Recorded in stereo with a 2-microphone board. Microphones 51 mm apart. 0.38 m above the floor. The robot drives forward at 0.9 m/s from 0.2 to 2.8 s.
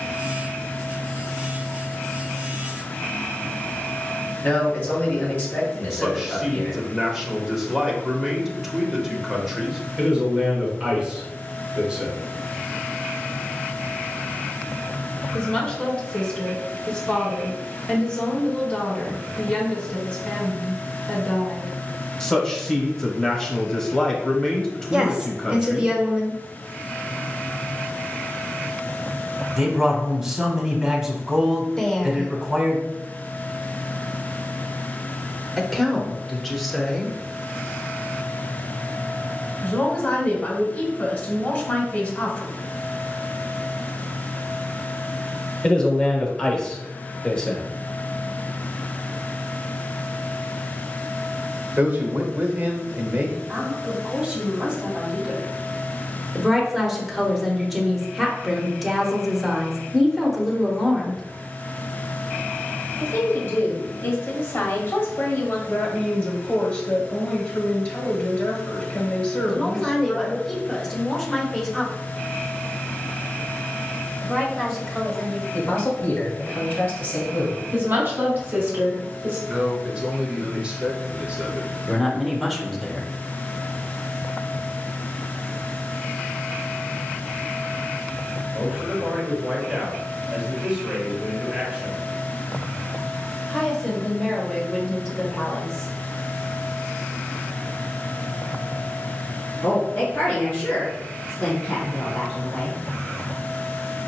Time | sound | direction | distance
4.4 | a man speaking | 40° left (ahead or behind) | 2 m
5.9 | a man speaking | 5° right (ahead or behind) | 1.0 m
10.0 | a man speaking | 20° right (ahead or behind) | 1.2 m
15.3 | a woman speaking | 20° left (ahead or behind) | 1.5 m
22.2 | a man speaking | 15° left (ahead or behind) | 1.0 m
24.9 | a woman speaking | 20° right (ahead or behind) | 0.9 m
29.6 | a man speaking | 5° right (ahead or behind) | 0.8 m
31.8 | a woman speaking | 20° left (ahead or behind) | 1.2 m
35.6 | a woman speaking | 5° left (ahead or behind) | 0.8 m
39.6 | a woman speaking | 35° left (ahead or behind) | 1.2 m
45.6 | a man speaking | 15° left (ahead or behind) | 0.8 m
51.8 | a man speaking | 35° right (ahead or behind) | 0.9 m
53.5 | a woman speaking | 15° right (ahead or behind) | 2 m
56.4 | a woman speaking | centre (ahead or behind) | 0.8 m
63.0 | a woman speaking | 50° left (ahead or behind) | 1.3 m
65.7 | a woman speaking | 30° left (ahead or behind) | 1.1 m
69.5 | a woman speaking | 10° left (ahead or behind) | 1.6 m
74.2 | a woman speaking | 10° left (ahead or behind) | 1.7 m
75.5 | a man speaking | 35° left (ahead or behind) | 1.4 m
77.7 | a woman speaking | 35° right (ahead or behind) | 1.3 m
79.5 | a man speaking | 20° right (ahead or behind) | 1.2 m
81.9 | a man speaking | 5° left (ahead or behind) | 0.9 m
88.5 | a man speaking | 20° right (ahead or behind) | 1.9 m
93.5 | a woman speaking | 20° left (ahead or behind) | 1.3 m
99.6 | a woman speaking | 25° left (ahead or behind) | 2 m